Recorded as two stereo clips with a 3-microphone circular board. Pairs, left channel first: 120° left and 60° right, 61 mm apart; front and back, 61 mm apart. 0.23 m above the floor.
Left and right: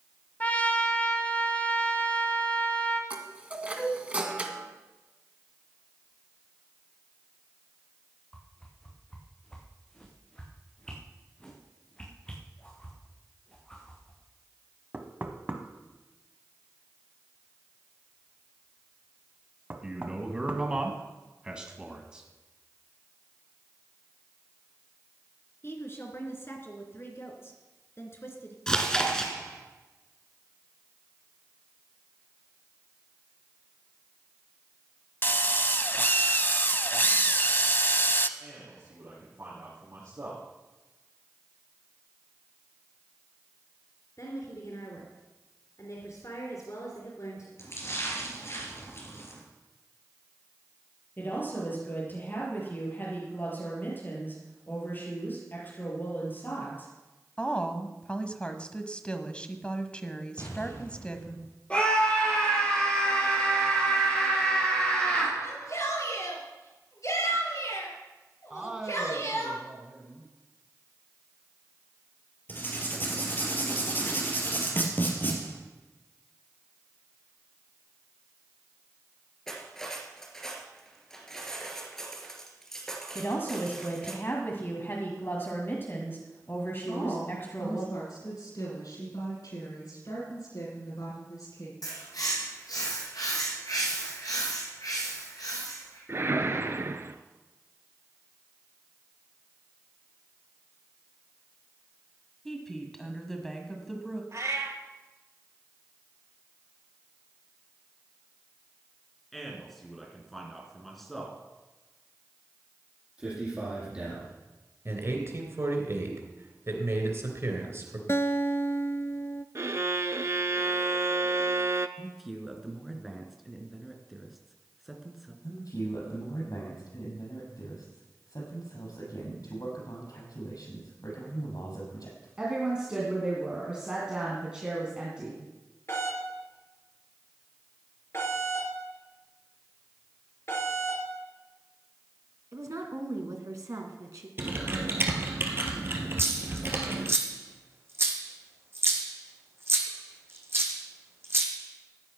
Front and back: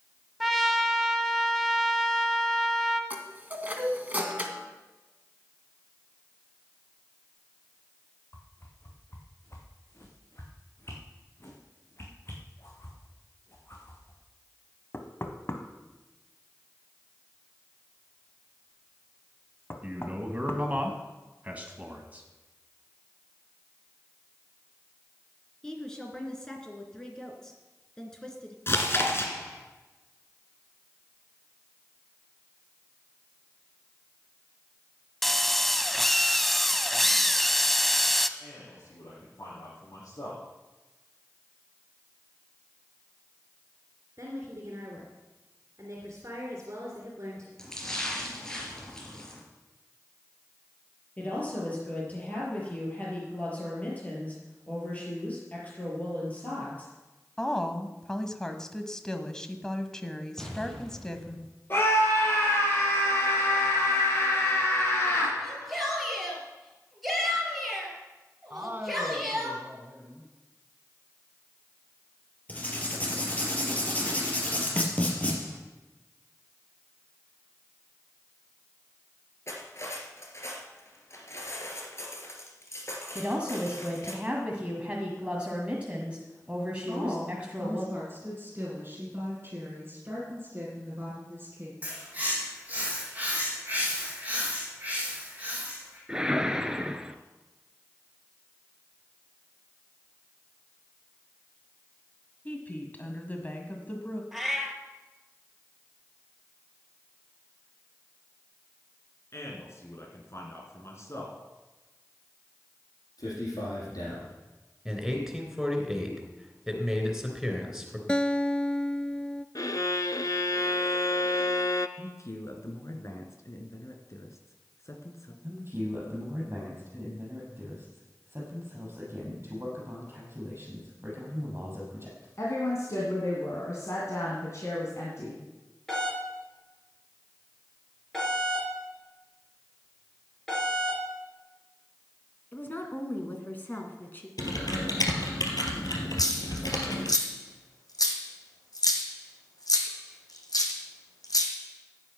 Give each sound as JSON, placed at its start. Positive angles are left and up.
{"t": 0.4, "sound": "a trumpet", "azimuth_deg": 90, "distance_m": 1.4}
{"t": 3.1, "sound": "a chime", "azimuth_deg": -120, "distance_m": 1.6}
{"t": 8.3, "sound": "a whoosh", "azimuth_deg": 45, "distance_m": 3.5}
{"t": 14.9, "sound": "knocking", "azimuth_deg": -10, "distance_m": 1.3}
{"t": 19.8, "sound": "a man speaking", "azimuth_deg": -125, "distance_m": 1.8}
{"t": 25.6, "sound": "a woman speaking", "azimuth_deg": 80, "distance_m": 3.0}
{"t": 28.7, "sound": "chewing", "azimuth_deg": 45, "distance_m": 2.5}
{"t": 35.2, "sound": "a drill", "azimuth_deg": 85, "distance_m": 0.6}
{"t": 38.4, "sound": "a man speaking", "azimuth_deg": -15, "distance_m": 6.0}
{"t": 44.2, "sound": "a woman speaking", "azimuth_deg": 145, "distance_m": 3.0}
{"t": 47.6, "sound": "a splash", "azimuth_deg": 80, "distance_m": 3.5}
{"t": 51.2, "sound": "a woman speaking", "azimuth_deg": 65, "distance_m": 4.5}
{"t": 57.4, "sound": "a woman speaking", "azimuth_deg": 70, "distance_m": 1.2}
{"t": 60.4, "sound": "an explosion", "azimuth_deg": 85, "distance_m": 2.5}
{"t": 61.7, "sound": "a scream", "azimuth_deg": 50, "distance_m": 5.0}
{"t": 65.4, "sound": "a shout", "azimuth_deg": 90, "distance_m": 4.5}
{"t": 68.5, "sound": "a man speaking", "azimuth_deg": -135, "distance_m": 2.5}
{"t": 72.5, "sound": "writing", "azimuth_deg": 65, "distance_m": 3.5}
{"t": 79.5, "sound": "cutlery clinking", "azimuth_deg": 40, "distance_m": 3.0}
{"t": 83.2, "sound": "a woman speaking", "azimuth_deg": 120, "distance_m": 1.7}
{"t": 86.9, "sound": "a woman speaking", "azimuth_deg": 125, "distance_m": 9.0}
{"t": 91.8, "sound": "a bird", "azimuth_deg": 115, "distance_m": 5.0}
{"t": 96.1, "sound": "a whoosh", "azimuth_deg": -100, "distance_m": 0.9}
{"t": 102.5, "sound": "a woman speaking", "azimuth_deg": 40, "distance_m": 1.6}
{"t": 104.3, "sound": "a cat meowing", "azimuth_deg": -95, "distance_m": 1.8}
{"t": 109.3, "sound": "a man speaking", "azimuth_deg": 35, "distance_m": 3.0}
{"t": 113.2, "sound": "a man speaking", "azimuth_deg": 15, "distance_m": 7.5}
{"t": 114.8, "sound": "a man speaking", "azimuth_deg": -95, "distance_m": 3.5}
{"t": 118.1, "sound": "a guitar", "azimuth_deg": 75, "distance_m": 0.6}
{"t": 119.5, "sound": "a violin", "azimuth_deg": -20, "distance_m": 0.6}
{"t": 122.0, "sound": "a man speaking", "azimuth_deg": 30, "distance_m": 2.5}
{"t": 125.4, "sound": "a man speaking", "azimuth_deg": 130, "distance_m": 6.5}
{"t": 132.4, "sound": "a woman speaking", "azimuth_deg": 15, "distance_m": 2.5}
{"t": 135.9, "sound": "a doorbell", "azimuth_deg": 80, "distance_m": 5.0}
{"t": 142.5, "sound": "a woman speaking", "azimuth_deg": -55, "distance_m": 2.0}
{"t": 144.4, "sound": "typing on a keyboard", "azimuth_deg": -5, "distance_m": 2.5}
{"t": 146.2, "sound": "a dropped coin", "azimuth_deg": -10, "distance_m": 2.5}